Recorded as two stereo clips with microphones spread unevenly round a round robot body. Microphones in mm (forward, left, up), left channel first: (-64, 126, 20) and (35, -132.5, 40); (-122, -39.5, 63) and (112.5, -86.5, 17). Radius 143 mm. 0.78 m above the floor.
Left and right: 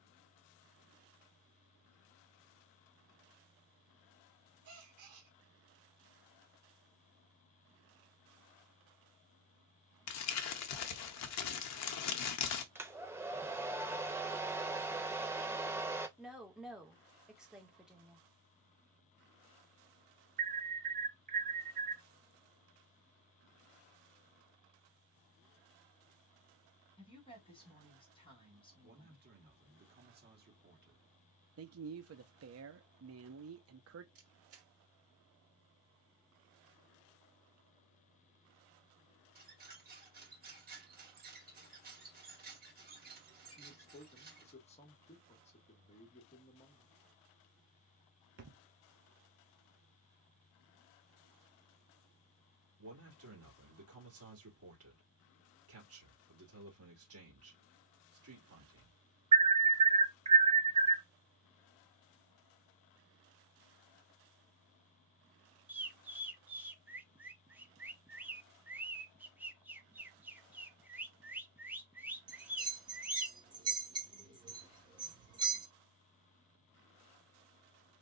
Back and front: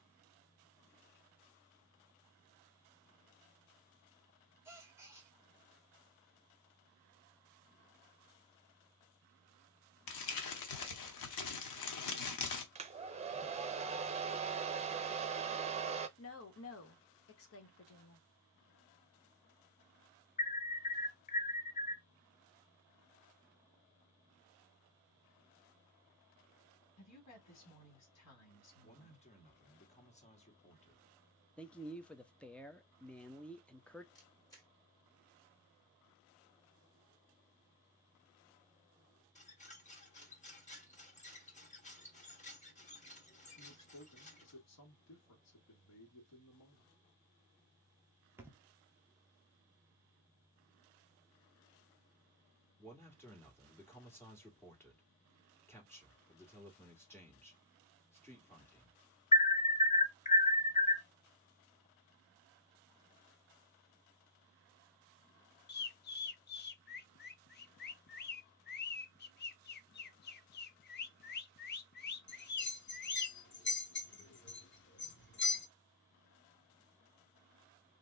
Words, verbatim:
No, no, exclaimed Virginia. Have you read this morning's Times? One after another, the commissars reported. Thanking you for the fair, manly, and curt... He had spoken as if some difference had been made within the moment. One after another, the commissars reported. Capture of the telephone exchange. Street fighting.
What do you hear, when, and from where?
4.7 s a gasp: 85° right, 1.6 m
10.1 s crumpling: 145° left, 0.8 m
12.8 s a hair dryer: 15° left, 0.6 m
16.2 s a woman speaking: 160° right, 1.5 m
20.4 s an alarm: 130° right, 0.8 m
27.0 s a woman speaking: straight behind, 1.9 m
28.8 s a man speaking: 125° right, 1.9 m
31.6 s a man speaking: 100° right, 0.7 m
34.1 s a camera shutter: 110° right, 2 m
39.4 s a squeak: 130° right, 1.7 m
43.5 s a man speaking: 175° left, 1.5 m
48.4 s a thud: 100° right, 0.9 m
52.8 s a man speaking: 105° right, 2 m
59.3 s an alarm: 130° right, 0.8 m
65.7 s a bird: 155° right, 0.6 m
72.3 s a bell: 145° right, 1.3 m